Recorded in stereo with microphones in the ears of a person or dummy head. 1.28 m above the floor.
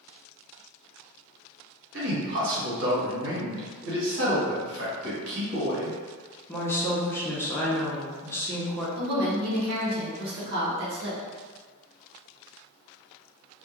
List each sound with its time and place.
1.9 s a man speaking: 65° right (ahead or behind), 1.2 m
6.5 s a woman speaking: 15° left (ahead or behind), 0.6 m
9.0 s a woman speaking: 65° right (ahead or behind), 1.2 m